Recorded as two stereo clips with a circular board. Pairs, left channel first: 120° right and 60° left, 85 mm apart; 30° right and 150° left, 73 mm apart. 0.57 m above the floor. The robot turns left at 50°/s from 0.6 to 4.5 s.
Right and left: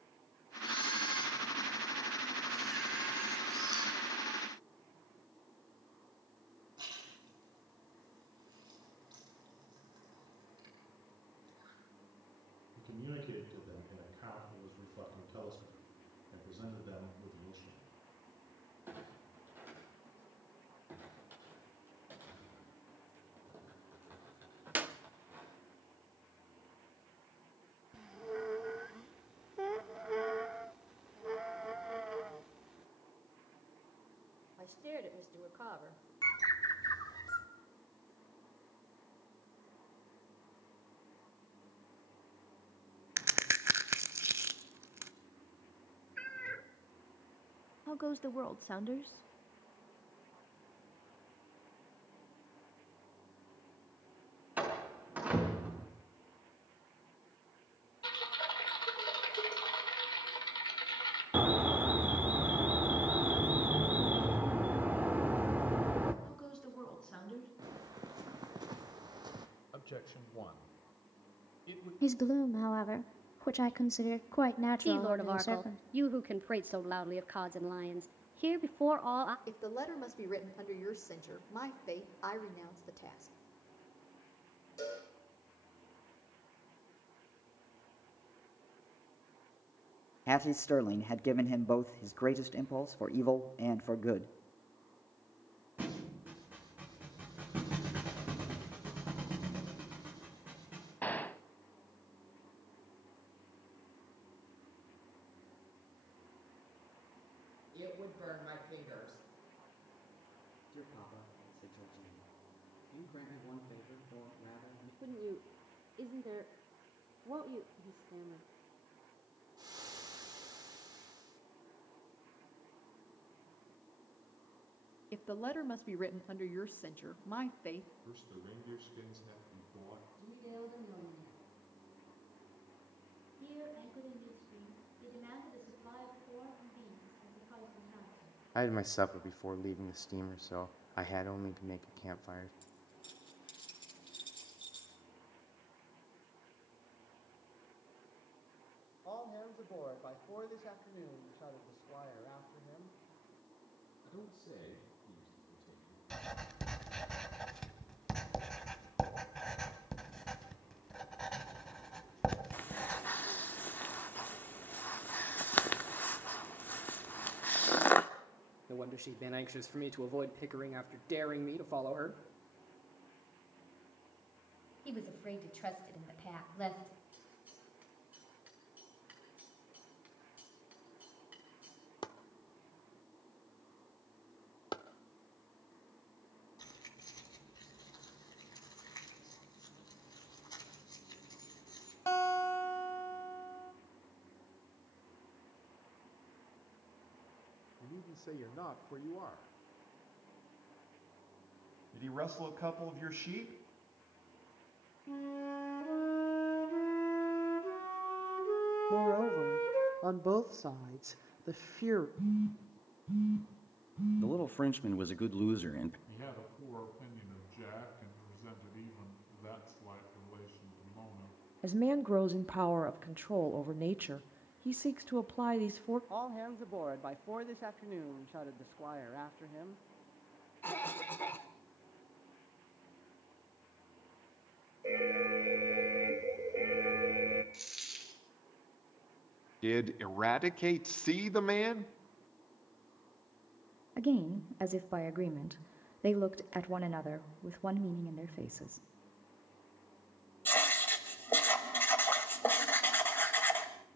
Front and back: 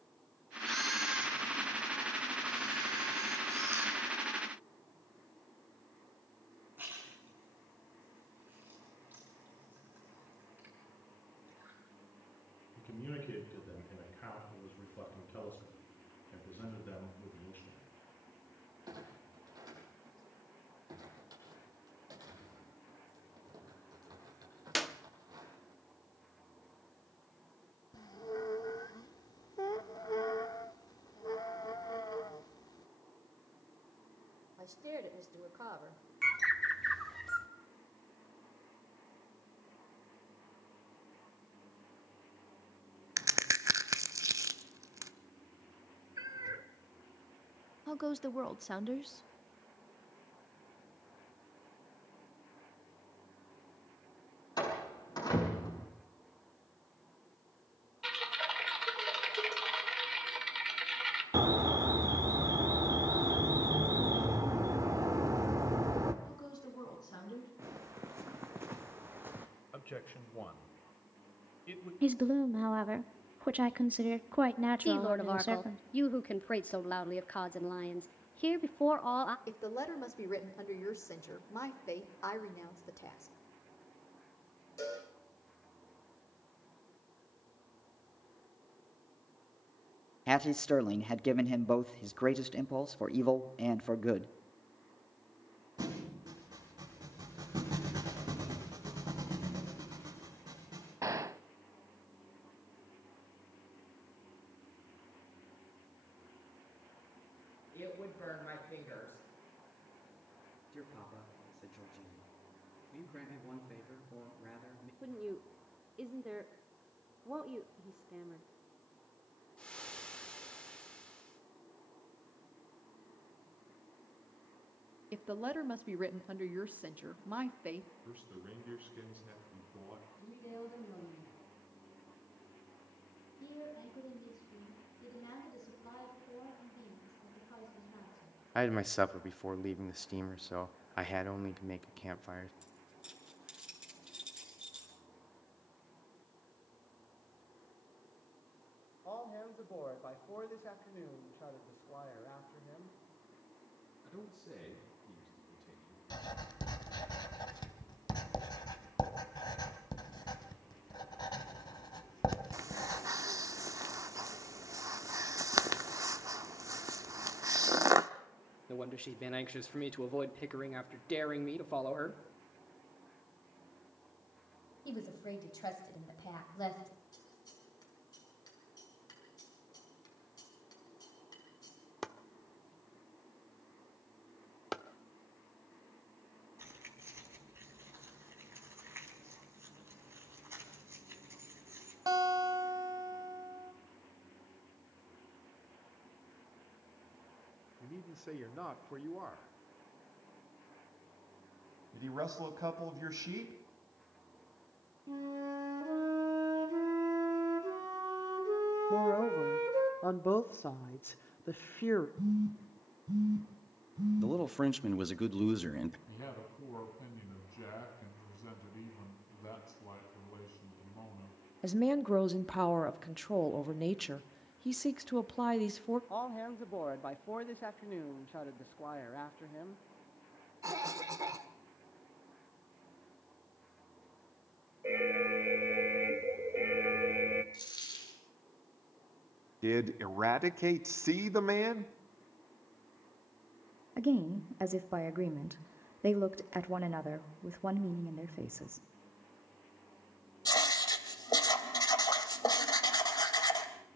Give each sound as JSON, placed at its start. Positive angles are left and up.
{"t": 0.7, "sound": "a camera shutter", "azimuth_deg": -110, "distance_m": 4.5}
{"t": 6.8, "sound": "a splash", "azimuth_deg": 90, "distance_m": 6.5}
{"t": 12.8, "sound": "a man speaking", "azimuth_deg": 30, "distance_m": 9.0}
{"t": 18.9, "sound": "a clunk", "azimuth_deg": 125, "distance_m": 7.0}
{"t": 24.8, "sound": "a clap", "azimuth_deg": 65, "distance_m": 1.0}
{"t": 27.9, "sound": "a squeak", "azimuth_deg": -20, "distance_m": 0.7}
{"t": 34.6, "sound": "a woman speaking", "azimuth_deg": 120, "distance_m": 2.0}
{"t": 36.2, "sound": "a bird", "azimuth_deg": -115, "distance_m": 1.1}
{"t": 43.2, "sound": "a crack", "azimuth_deg": 115, "distance_m": 0.6}
{"t": 46.2, "sound": "a cat meowing", "azimuth_deg": 165, "distance_m": 0.8}
{"t": 47.9, "sound": "a woman speaking", "azimuth_deg": -120, "distance_m": 0.6}
{"t": 54.6, "sound": "a door slam", "azimuth_deg": -10, "distance_m": 5.5}
{"t": 58.0, "sound": "typing on a keyboard", "azimuth_deg": -125, "distance_m": 2.0}
{"t": 61.3, "sound": "an alarm", "azimuth_deg": 125, "distance_m": 1.5}
{"t": 66.2, "sound": "a woman speaking", "azimuth_deg": -40, "distance_m": 7.5}
{"t": 67.6, "sound": "footsteps", "azimuth_deg": 100, "distance_m": 3.5}
{"t": 69.7, "sound": "a man speaking", "azimuth_deg": -95, "distance_m": 2.0}
{"t": 72.0, "sound": "a woman speaking", "azimuth_deg": -150, "distance_m": 0.8}
{"t": 74.8, "sound": "a woman speaking", "azimuth_deg": 15, "distance_m": 0.6}
{"t": 79.5, "sound": "a woman speaking", "azimuth_deg": -70, "distance_m": 1.7}
{"t": 84.8, "sound": "a cowbell", "azimuth_deg": -70, "distance_m": 9.0}
{"t": 90.3, "sound": "a man speaking", "azimuth_deg": -105, "distance_m": 0.7}
{"t": 95.8, "sound": "a thud", "azimuth_deg": 130, "distance_m": 7.0}
{"t": 101.0, "sound": "a gunshot", "azimuth_deg": 175, "distance_m": 0.5}
{"t": 107.7, "sound": "a woman speaking", "azimuth_deg": 25, "distance_m": 10.0}
{"t": 110.7, "sound": "a man speaking", "azimuth_deg": -110, "distance_m": 7.0}
{"t": 115.0, "sound": "a woman speaking", "azimuth_deg": 75, "distance_m": 1.0}
{"t": 119.6, "sound": "frying", "azimuth_deg": 40, "distance_m": 2.0}
{"t": 125.1, "sound": "a woman speaking", "azimuth_deg": -165, "distance_m": 1.0}
{"t": 128.1, "sound": "a man speaking", "azimuth_deg": 85, "distance_m": 5.5}
{"t": 130.2, "sound": "a woman speaking", "azimuth_deg": 20, "distance_m": 6.5}
{"t": 133.4, "sound": "a woman speaking", "azimuth_deg": -5, "distance_m": 8.5}
{"t": 138.6, "sound": "a man speaking", "azimuth_deg": -115, "distance_m": 0.8}
{"t": 142.6, "sound": "keys jangling", "azimuth_deg": -130, "distance_m": 5.0}
{"t": 149.1, "sound": "a man speaking", "azimuth_deg": -80, "distance_m": 3.0}
{"t": 154.0, "sound": "a man speaking", "azimuth_deg": -115, "distance_m": 6.0}
{"t": 156.1, "sound": "writing", "azimuth_deg": -35, "distance_m": 1.8}
{"t": 162.3, "sound": "breathing", "azimuth_deg": 175, "distance_m": 0.6}
{"t": 168.7, "sound": "a man speaking", "azimuth_deg": 35, "distance_m": 1.3}
{"t": 174.8, "sound": "a woman speaking", "azimuth_deg": -45, "distance_m": 4.0}
{"t": 177.1, "sound": "scissors", "azimuth_deg": -10, "distance_m": 4.5}
{"t": 182.0, "sound": "chopping", "azimuth_deg": -120, "distance_m": 0.9}
{"t": 186.6, "sound": "keys jangling", "azimuth_deg": -155, "distance_m": 3.0}
{"t": 192.1, "sound": "a guitar", "azimuth_deg": 180, "distance_m": 2.5}
{"t": 197.8, "sound": "a man speaking", "azimuth_deg": -125, "distance_m": 1.1}
{"t": 201.9, "sound": "a man speaking", "azimuth_deg": 120, "distance_m": 3.0}
{"t": 205.1, "sound": "a flute", "azimuth_deg": 175, "distance_m": 4.0}
{"t": 208.9, "sound": "a woman speaking", "azimuth_deg": 20, "distance_m": 0.9}
{"t": 212.2, "sound": "a phone buzzing", "azimuth_deg": 130, "distance_m": 4.0}
{"t": 214.2, "sound": "a man speaking", "azimuth_deg": -135, "distance_m": 0.8}
{"t": 216.1, "sound": "a man speaking", "azimuth_deg": -65, "distance_m": 5.0}
{"t": 221.6, "sound": "a woman speaking", "azimuth_deg": 60, "distance_m": 0.7}
{"t": 226.1, "sound": "a man speaking", "azimuth_deg": 15, "distance_m": 0.7}
{"t": 230.6, "sound": "a cough", "azimuth_deg": 180, "distance_m": 1.4}
{"t": 234.8, "sound": "an alarm", "azimuth_deg": 100, "distance_m": 0.9}
{"t": 237.5, "sound": "a dropped coin", "azimuth_deg": -25, "distance_m": 3.5}
{"t": 239.6, "sound": "a man speaking", "azimuth_deg": 170, "distance_m": 0.8}
{"t": 244.0, "sound": "a woman speaking", "azimuth_deg": 115, "distance_m": 1.0}
{"t": 250.4, "sound": "writing", "azimuth_deg": -55, "distance_m": 1.3}